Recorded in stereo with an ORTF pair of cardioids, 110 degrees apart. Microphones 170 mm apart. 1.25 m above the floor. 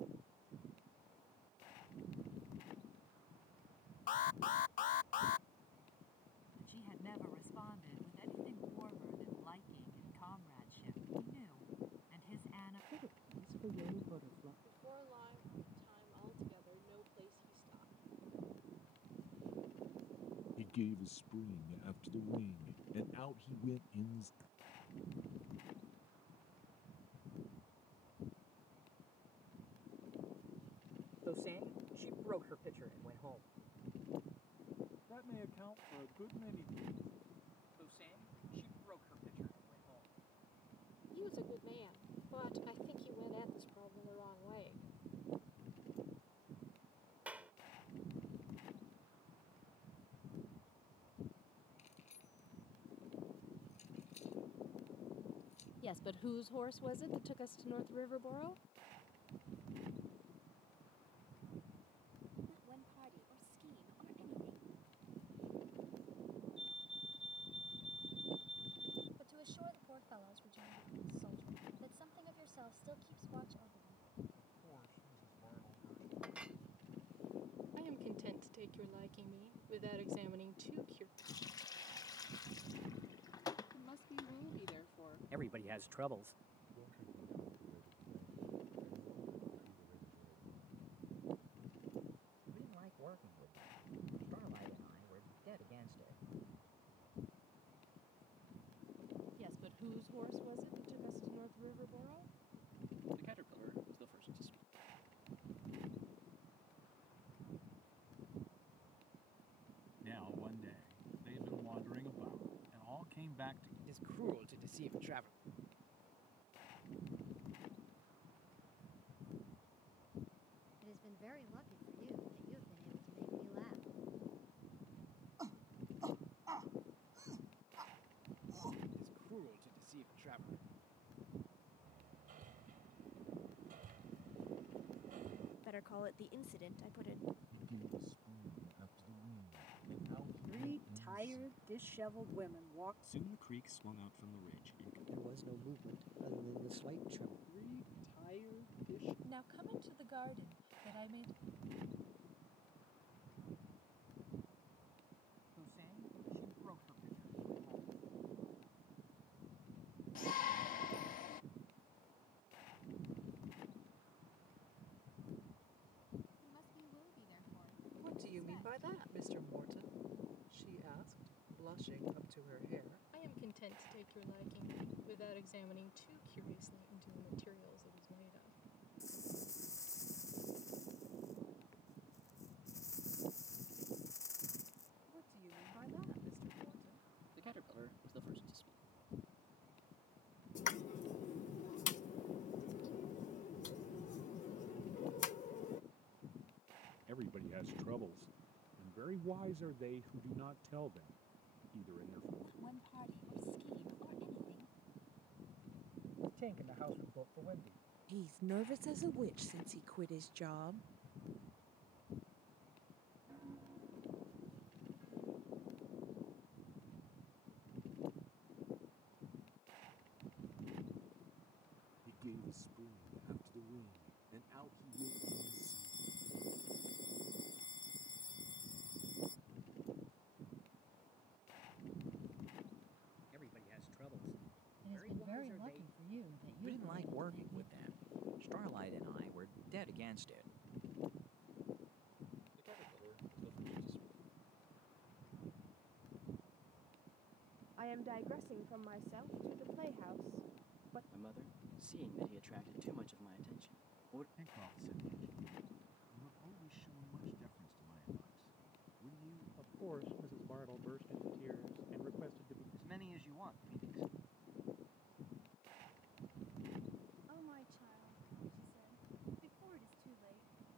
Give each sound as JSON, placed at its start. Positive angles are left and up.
{"t": 4.1, "sound": "an alarm", "azimuth_deg": 50}
{"t": 6.6, "sound": "a woman speaking", "azimuth_deg": 10}
{"t": 12.9, "sound": "a woman speaking", "azimuth_deg": -30}
{"t": 14.6, "sound": "a woman speaking", "azimuth_deg": -30}
{"t": 20.6, "sound": "a man speaking", "azimuth_deg": 40}
{"t": 24.4, "sound": "a thud", "azimuth_deg": -15}
{"t": 31.2, "sound": "a man speaking", "azimuth_deg": -15}
{"t": 35.1, "sound": "a man speaking", "azimuth_deg": 15}
{"t": 37.8, "sound": "a man speaking", "azimuth_deg": 10}
{"t": 41.1, "sound": "a woman speaking", "azimuth_deg": 30}
{"t": 47.3, "sound": "a clap", "azimuth_deg": -10}
{"t": 51.8, "sound": "keys jangling", "azimuth_deg": 40}
{"t": 55.8, "sound": "a woman speaking", "azimuth_deg": 30}
{"t": 62.5, "sound": "a woman speaking", "azimuth_deg": -50}
{"t": 66.6, "sound": "a fire alarm", "azimuth_deg": -5}
{"t": 69.2, "sound": "a woman speaking", "azimuth_deg": -25}
{"t": 74.3, "sound": "a man speaking", "azimuth_deg": 15}
{"t": 76.2, "sound": "a clink", "azimuth_deg": -5}
{"t": 77.8, "sound": "a woman speaking", "azimuth_deg": -50}
{"t": 81.2, "sound": "a running tap", "azimuth_deg": 20}
{"t": 83.7, "sound": "a woman speaking", "azimuth_deg": 30}
{"t": 85.3, "sound": "a man speaking", "azimuth_deg": -15}
{"t": 86.7, "sound": "a man speaking", "azimuth_deg": -70}
{"t": 92.5, "sound": "a man speaking", "azimuth_deg": -65}
{"t": 99.4, "sound": "a woman speaking", "azimuth_deg": -45}
{"t": 103.2, "sound": "a man speaking", "azimuth_deg": -50}
{"t": 110.0, "sound": "a man speaking", "azimuth_deg": -10}
{"t": 113.9, "sound": "a man speaking", "azimuth_deg": -50}
{"t": 120.8, "sound": "a woman speaking", "azimuth_deg": -5}
{"t": 125.4, "sound": "a shout", "azimuth_deg": -20}
{"t": 129.0, "sound": "a man speaking", "azimuth_deg": -50}
{"t": 131.9, "sound": "hammering", "azimuth_deg": -55}
{"t": 135.7, "sound": "a woman speaking", "azimuth_deg": 65}
{"t": 137.5, "sound": "a man speaking", "azimuth_deg": -25}
{"t": 140.5, "sound": "a woman speaking", "azimuth_deg": -15}
{"t": 143.0, "sound": "a man speaking", "azimuth_deg": 45}
{"t": 145.1, "sound": "a man speaking", "azimuth_deg": -35}
{"t": 147.5, "sound": "a woman speaking", "azimuth_deg": 45}
{"t": 149.2, "sound": "a woman speaking", "azimuth_deg": -25}
{"t": 155.6, "sound": "a man speaking", "azimuth_deg": -15}
{"t": 160.2, "sound": "a shout", "azimuth_deg": 55}
{"t": 166.4, "sound": "a woman speaking", "azimuth_deg": 25}
{"t": 168.0, "sound": "a woman speaking", "azimuth_deg": -60}
{"t": 173.1, "sound": "a woman speaking", "azimuth_deg": 55}
{"t": 179.0, "sound": "a rattle", "azimuth_deg": 20}
{"t": 185.1, "sound": "a woman speaking", "azimuth_deg": -15}
{"t": 187.4, "sound": "a man speaking", "azimuth_deg": -30}
{"t": 190.6, "sound": "a pop", "azimuth_deg": 50}
{"t": 197.1, "sound": "a man speaking", "azimuth_deg": -40}
{"t": 202.4, "sound": "a woman speaking", "azimuth_deg": 30}
{"t": 206.2, "sound": "a man speaking", "azimuth_deg": -50}
{"t": 208.1, "sound": "a woman speaking", "azimuth_deg": -65}
{"t": 213.3, "sound": "a piano", "azimuth_deg": -20}
{"t": 222.1, "sound": "a man speaking", "azimuth_deg": -20}
{"t": 224.9, "sound": "a bell", "azimuth_deg": 25}
{"t": 233.3, "sound": "a man speaking", "azimuth_deg": -5}
{"t": 234.8, "sound": "a woman speaking", "azimuth_deg": -40}
{"t": 236.6, "sound": "a man speaking", "azimuth_deg": -65}
{"t": 242.6, "sound": "a man speaking", "azimuth_deg": -35}
{"t": 247.8, "sound": "a woman speaking", "azimuth_deg": -40}
{"t": 251.1, "sound": "a man speaking", "azimuth_deg": -5}
{"t": 254.4, "sound": "a man speaking", "azimuth_deg": -5}
{"t": 259.6, "sound": "a man speaking", "azimuth_deg": 5}
{"t": 262.7, "sound": "a man speaking", "azimuth_deg": -5}
{"t": 267.3, "sound": "a woman speaking", "azimuth_deg": -60}